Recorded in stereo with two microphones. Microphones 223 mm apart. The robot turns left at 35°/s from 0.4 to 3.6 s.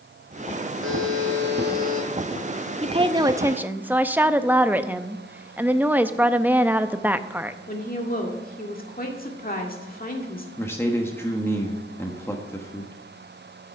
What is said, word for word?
He paid no attention, so I shouted louder at him, and the noise brought a man out of the back part. When he awoke, he was quite surprised to find himself. Mercedes drew near and plucked the fruit.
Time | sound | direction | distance
0.8 | a buzzer | 100° right | 3 m
2.8 | a woman speaking | 30° right (ahead or behind) | 0.6 m
7.7 | a woman speaking | 40° left (ahead or behind) | 1.9 m
10.6 | a man speaking | 10° left (ahead or behind) | 1.2 m